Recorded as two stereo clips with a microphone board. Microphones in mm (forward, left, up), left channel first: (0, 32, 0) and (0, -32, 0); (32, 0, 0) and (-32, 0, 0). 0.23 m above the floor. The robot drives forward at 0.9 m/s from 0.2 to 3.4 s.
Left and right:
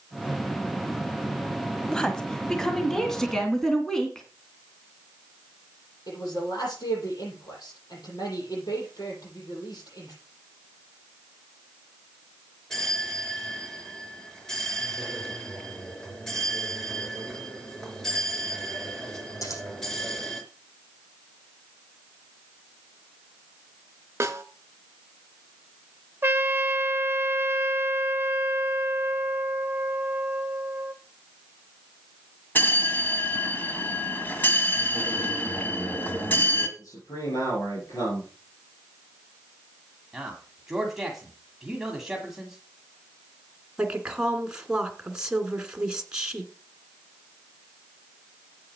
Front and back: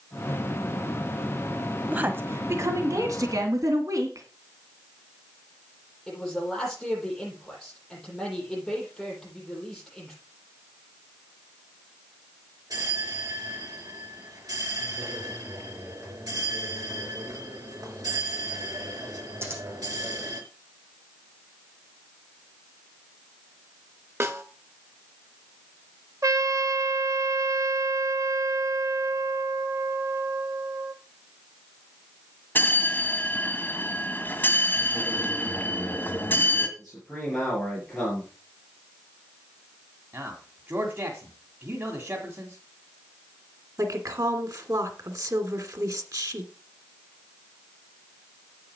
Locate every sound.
1.9 s a woman speaking: 155° left, 1.1 m; by 4.2 s 175° left, 2 m
6.1 s a man speaking: 80° left, 8 m
12.7 s a bell: 175° left, 4 m
19.4 s scissors: 125° left, 4.5 m
24.2 s a snare drum: 135° right, 1.2 m
26.2 s a trumpet: 145° right, 0.8 m
32.5 s a bell: 45° left, 1.7 m
36.8 s a man speaking: 85° left, 5.5 m
40.1 s a man speaking: 170° right, 1.9 m
43.8 s a woman speaking: 165° right, 2 m